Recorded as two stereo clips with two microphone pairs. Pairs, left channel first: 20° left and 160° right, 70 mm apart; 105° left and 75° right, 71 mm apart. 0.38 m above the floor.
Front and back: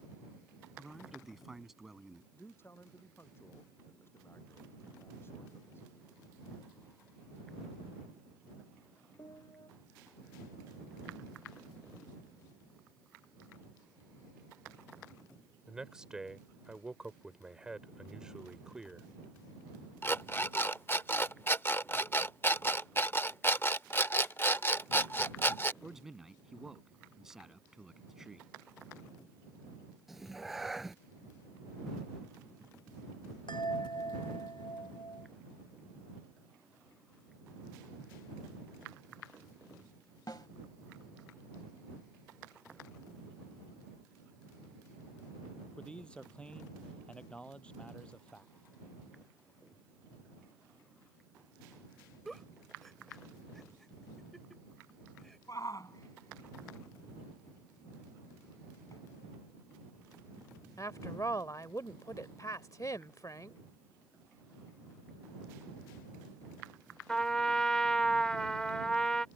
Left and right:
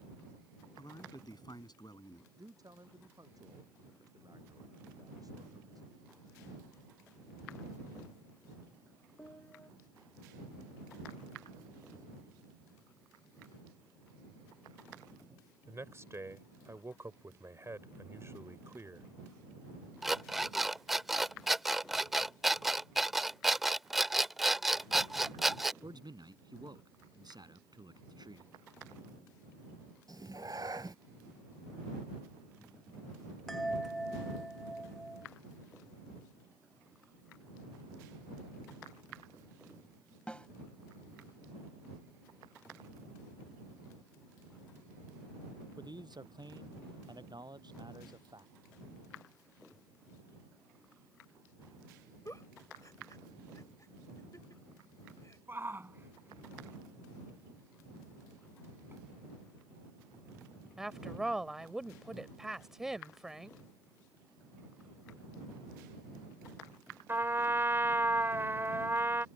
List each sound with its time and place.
0.8 s a man speaking: 115° left
2.3 s a man speaking: 40° right
9.2 s a piano: 50° left
15.7 s a man speaking: 85° right
20.0 s an alarm clock: 15° left
25.8 s a man speaking: 75° right
30.1 s a cat meowing: 70° right
33.5 s a chime: 20° left
40.3 s a snare drum: 35° left
45.8 s a man speaking: 55° right
52.2 s a giggle: 105° left
55.5 s a shout: 15° right
60.8 s a woman speaking: 10° left
67.1 s a trumpet: 55° right